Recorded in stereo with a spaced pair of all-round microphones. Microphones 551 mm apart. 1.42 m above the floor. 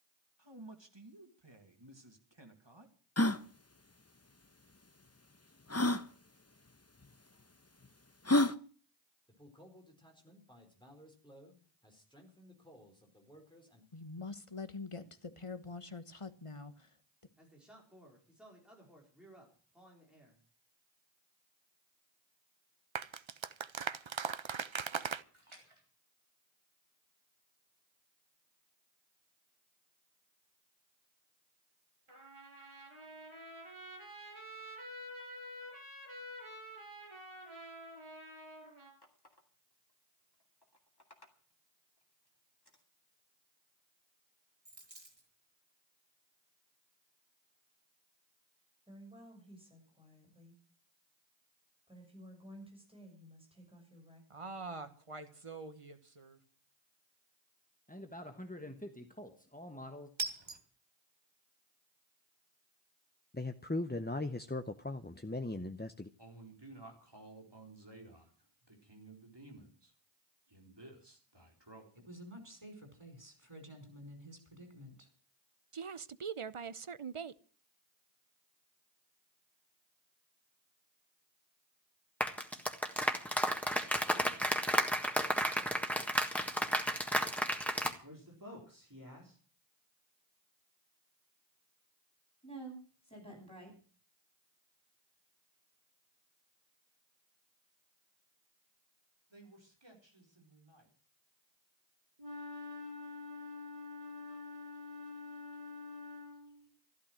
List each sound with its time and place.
0.4 s a man speaking: 50° right (ahead or behind), 2.5 m
3.2 s a gasp: 30° left (ahead or behind), 0.7 m
9.3 s a man speaking: 10° left (ahead or behind), 4 m
13.9 s a woman speaking: 65° left (ahead or behind), 1.4 m
17.4 s a man speaking: centre (ahead or behind), 5 m
22.9 s a clap: 55° right (ahead or behind), 0.7 m
25.3 s a splash: 60° right (ahead or behind), 4.5 m
32.1 s a trumpet: 60° right (ahead or behind), 5 m
39.0 s a running tap: 45° left (ahead or behind), 2.5 m
44.6 s a dropped coin: 80° right, 6 m
48.9 s a woman speaking: 10° right (ahead or behind), 7 m
54.3 s a woman speaking: 65° right (ahead or behind), 1.7 m
57.9 s a man speaking: 15° left (ahead or behind), 1.3 m
60.2 s breaking glass: 50° right (ahead or behind), 1.6 m
63.3 s a man speaking: 20° left (ahead or behind), 0.6 m
66.2 s a man speaking: 50° right (ahead or behind), 4 m
72.0 s a woman speaking: 65° right (ahead or behind), 5 m
75.7 s a woman speaking: 65° right (ahead or behind), 0.7 m
82.2 s a clap: 5° left (ahead or behind), 1.6 m
88.0 s a man speaking: 35° right (ahead or behind), 4.5 m
92.4 s a woman speaking: 10° left (ahead or behind), 10 m
99.3 s a man speaking: 50° right (ahead or behind), 4.5 m
102.2 s a flute: 80° right, 4.5 m